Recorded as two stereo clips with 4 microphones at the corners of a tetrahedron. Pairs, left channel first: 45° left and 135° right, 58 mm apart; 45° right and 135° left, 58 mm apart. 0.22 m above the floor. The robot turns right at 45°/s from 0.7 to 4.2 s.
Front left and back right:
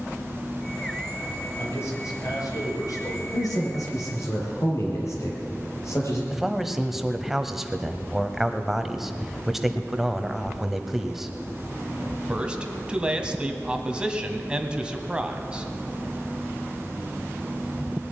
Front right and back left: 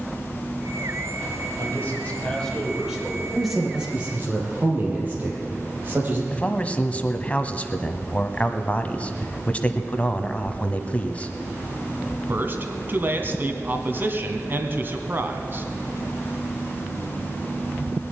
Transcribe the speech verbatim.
You're saying it must be some sort of homing instinct, such as the flowers seem sort of houses for them, or outer bodies, which they can put on or off when they please. First, to lay asleep opposition and to surprise.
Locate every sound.
1.6 s a man speaking: 5° right, 6 m; by 3.2 s 65° left, 6 m
3.3 s a man speaking: 40° left, 5 m; by 6.2 s 80° left, 5 m
6.3 s a man speaking: 55° right, 1.0 m
12.3 s a man speaking: 160° left, 1.5 m